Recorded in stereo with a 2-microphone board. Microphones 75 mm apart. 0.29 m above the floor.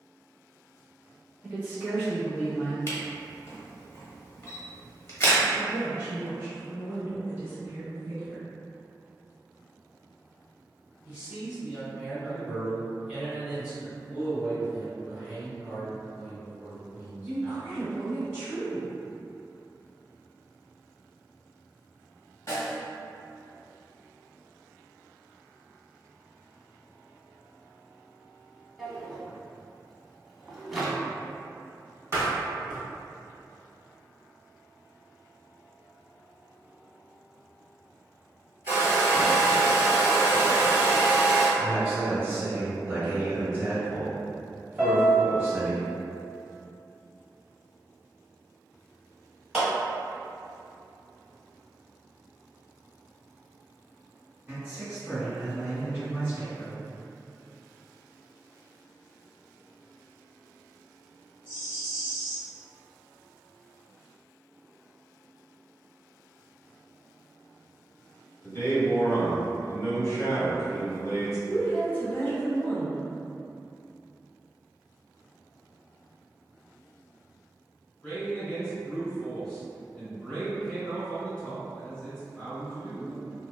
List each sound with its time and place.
1.4 s a man speaking: 20° right (ahead or behind), 0.9 m
2.9 s a camera shutter: 35° left (ahead or behind), 0.8 m
5.6 s a woman speaking: 30° right (ahead or behind), 1.7 m
11.1 s a man speaking: 15° right (ahead or behind), 1.6 m
17.3 s a woman speaking: 25° right (ahead or behind), 1.0 m
22.5 s a snare drum: 40° left (ahead or behind), 1.1 m
28.8 s a drawer: 5° right (ahead or behind), 0.5 m
32.1 s a door slam: 35° right (ahead or behind), 0.8 m
38.7 s a hair dryer: 30° right (ahead or behind), 0.9 m
41.6 s a man speaking: 15° right (ahead or behind), 1.7 m
44.8 s a piano: 20° right (ahead or behind), 0.6 m
49.5 s a clap: 10° right (ahead or behind), 1.3 m
54.5 s a man speaking: 15° right (ahead or behind), 1.5 m
61.5 s a rattle: 35° right (ahead or behind), 1.1 m
68.4 s a man speaking: 35° left (ahead or behind), 1.1 m
71.5 s a woman speaking: 20° left (ahead or behind), 1.3 m
78.0 s a man speaking: 15° left (ahead or behind), 1.6 m